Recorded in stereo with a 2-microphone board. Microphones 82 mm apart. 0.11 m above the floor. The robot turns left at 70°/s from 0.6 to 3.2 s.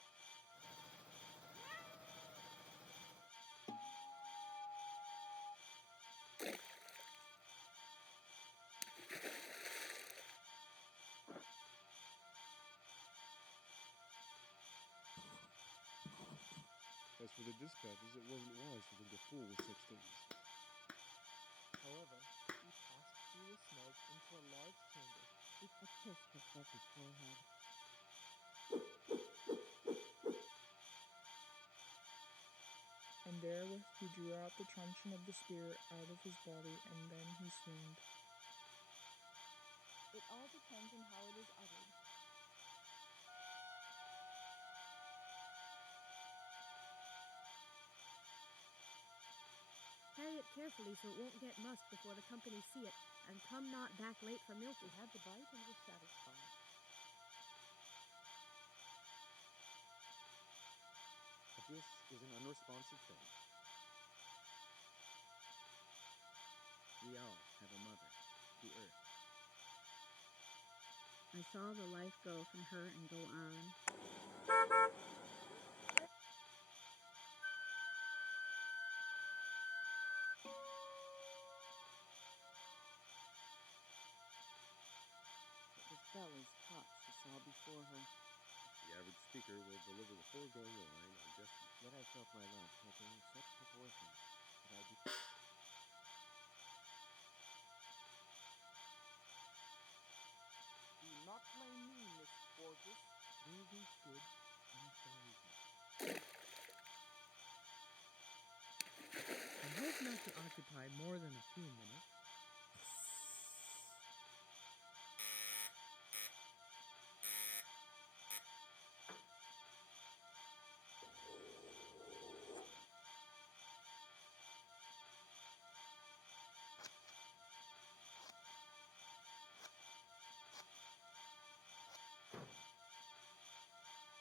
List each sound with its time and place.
1.5 s a cat meowing: 160° right; by 2.4 s 140° left
3.7 s a guitar: 55° left (ahead or behind)
6.4 s a splash: 5° left (ahead or behind)
11.3 s a thud: 20° left (ahead or behind)
15.2 s writing: 75° left (ahead or behind)
17.2 s a man speaking: 10° left (ahead or behind)
19.6 s a clap: 15° left (ahead or behind)
21.8 s a man speaking: 70° right (ahead or behind)
25.8 s a woman speaking: 25° left (ahead or behind)
28.7 s a whoosh: 60° right (ahead or behind)
33.2 s a woman speaking: 30° right (ahead or behind)
40.1 s a woman speaking: 65° left (ahead or behind)
43.3 s a trumpet: 30° right (ahead or behind)
50.2 s a woman speaking: 20° right (ahead or behind)
54.8 s a woman speaking: 40° left (ahead or behind)
61.6 s a man speaking: 55° right (ahead or behind)
67.0 s a man speaking: 20° right (ahead or behind)
71.3 s a woman speaking: 10° right (ahead or behind)
73.9 s a car horn: 30° left (ahead or behind)
77.4 s a flute: 20° left (ahead or behind)
80.5 s a guitar: 10° left (ahead or behind)
85.8 s a woman speaking: 20° right (ahead or behind)
88.8 s a man speaking: 30° left (ahead or behind)
91.8 s a man speaking: 5° left (ahead or behind)
95.1 s a snare drum: 10° left (ahead or behind)
101.0 s a woman speaking: 65° left (ahead or behind)
103.4 s a man speaking: 30° left (ahead or behind)
106.0 s a splash: centre (ahead or behind)
109.6 s a man speaking: 15° right (ahead or behind)
112.7 s a hiss: 80° left
115.2 s a doorbell: 25° left (ahead or behind)
119.1 s a piano: 25° left (ahead or behind)
121.0 s keys jangling: 75° left (ahead or behind)
126.8 s scissors: 45° left (ahead or behind)
132.3 s a door slam: 15° right (ahead or behind)